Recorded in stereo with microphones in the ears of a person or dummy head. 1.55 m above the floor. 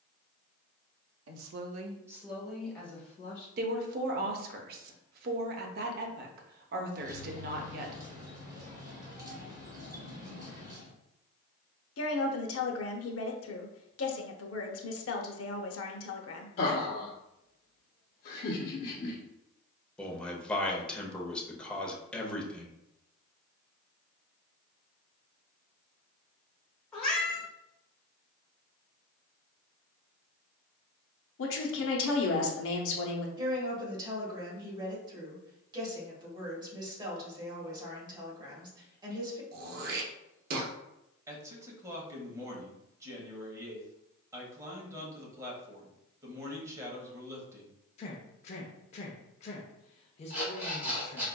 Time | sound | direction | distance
1.3 | a woman speaking | 80° right | 0.7 m
3.6 | a woman speaking | 55° right (ahead or behind) | 0.7 m
6.9 | keys jangling | 20° right (ahead or behind) | 1.4 m
12.0 | a woman speaking | 70° left (ahead or behind) | 0.6 m
16.6 | laughter | 50° left (ahead or behind) | 0.9 m
20.0 | a man speaking | 10° left (ahead or behind) | 0.7 m
26.9 | a cat meowing | 10° left (ahead or behind) | 2.0 m
31.4 | a woman speaking | 85° left | 0.8 m
33.4 | a woman speaking | 20° right (ahead or behind) | 1.5 m
39.5 | throat clearing | 55° right (ahead or behind) | 0.7 m
41.3 | a man speaking | 15° right (ahead or behind) | 1.1 m
48.0 | a man speaking | 40° left (ahead or behind) | 0.6 m
50.3 | an alarm clock | 10° right (ahead or behind) | 1.7 m